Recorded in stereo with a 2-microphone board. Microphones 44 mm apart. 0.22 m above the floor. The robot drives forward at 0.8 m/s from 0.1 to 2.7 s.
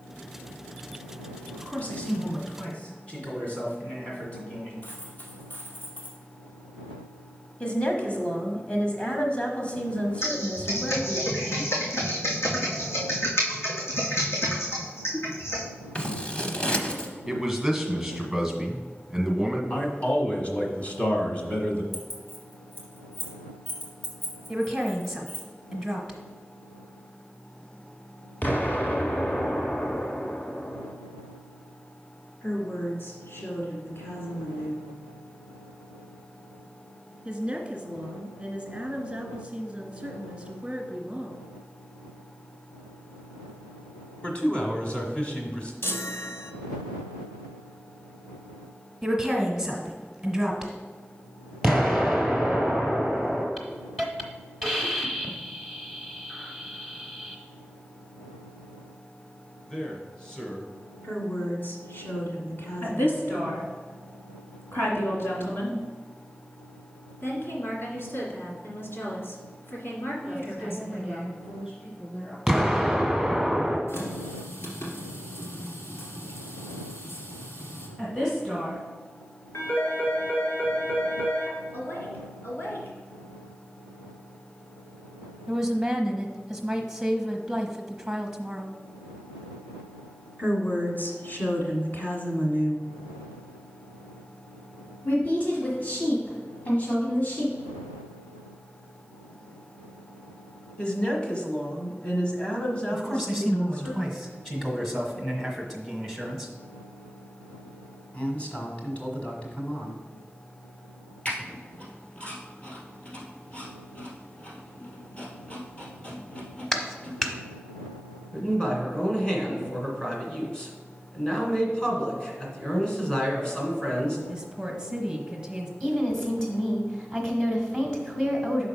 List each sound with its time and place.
1.5 s a man speaking: 35° left (ahead or behind), 1.6 m; by 4.7 s 30° left (ahead or behind), 2.0 m
4.8 s a dropped coin: 45° left (ahead or behind), 2.0 m
7.6 s a woman speaking: 30° left (ahead or behind), 1.0 m
10.2 s typing on a keyboard: 70° left (ahead or behind), 2 m
15.9 s scissors: 25° left (ahead or behind), 0.8 m
17.3 s a man speaking: 5° right (ahead or behind), 1.7 m
19.7 s a man speaking: 30° left (ahead or behind), 1.3 m
21.9 s keys jangling: 65° left (ahead or behind), 2 m
24.5 s a woman speaking: centre (ahead or behind), 1.0 m
28.4 s an explosion: 45° left (ahead or behind), 1.0 m
32.4 s a woman speaking: 65° left (ahead or behind), 2 m
37.2 s a woman speaking: 20° right (ahead or behind), 1.0 m
44.2 s a man speaking: 25° left (ahead or behind), 1.3 m
45.8 s a chime: 70° left (ahead or behind), 0.5 m
49.0 s a woman speaking: 5° right (ahead or behind), 1.4 m
51.6 s an explosion: centre (ahead or behind), 1.5 m
53.6 s a hiss: 5° left (ahead or behind), 1.0 m
59.6 s a man speaking: 15° left (ahead or behind), 2.5 m
61.0 s a woman speaking: 50° left (ahead or behind), 1.9 m
62.8 s a woman speaking: 55° left (ahead or behind), 2.5 m
67.2 s a woman speaking: 65° left (ahead or behind), 2.5 m
70.2 s a woman speaking: 10° right (ahead or behind), 3 m
72.5 s an explosion: 5° right (ahead or behind), 2.0 m
73.9 s a running tap: 75° left (ahead or behind), 2.5 m
78.0 s a woman speaking: 10° left (ahead or behind), 1.9 m
79.5 s a phone ringing: 50° left (ahead or behind), 2 m
81.7 s a woman speaking: 60° left (ahead or behind), 2.5 m
85.5 s a woman speaking: 15° right (ahead or behind), 1.0 m
90.4 s a woman speaking: 45° left (ahead or behind), 1.7 m
95.0 s a woman speaking: 40° left (ahead or behind), 1.5 m
100.8 s a woman speaking: 25° left (ahead or behind), 1.3 m
102.9 s a man speaking: centre (ahead or behind), 1.4 m
108.1 s a man speaking: 30° left (ahead or behind), 1.5 m
111.2 s a squeak: 25° left (ahead or behind), 1.9 m
116.7 s a clap: 5° left (ahead or behind), 0.8 m
118.3 s a man speaking: 15° left (ahead or behind), 2 m
124.3 s a woman speaking: 20° right (ahead or behind), 1.0 m
125.8 s a woman speaking: 5° left (ahead or behind), 1.5 m